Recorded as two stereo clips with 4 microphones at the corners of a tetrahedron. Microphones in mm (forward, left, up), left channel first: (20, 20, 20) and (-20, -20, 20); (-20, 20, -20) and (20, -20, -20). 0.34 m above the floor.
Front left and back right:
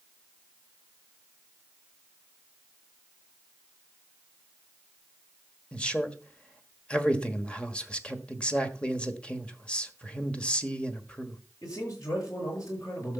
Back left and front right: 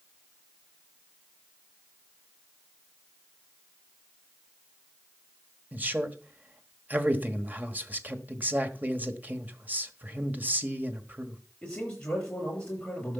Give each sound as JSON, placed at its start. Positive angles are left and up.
{"t": 5.7, "sound": "a man speaking", "azimuth_deg": -15, "distance_m": 1.3}
{"t": 11.6, "sound": "a man speaking", "azimuth_deg": 60, "distance_m": 7.0}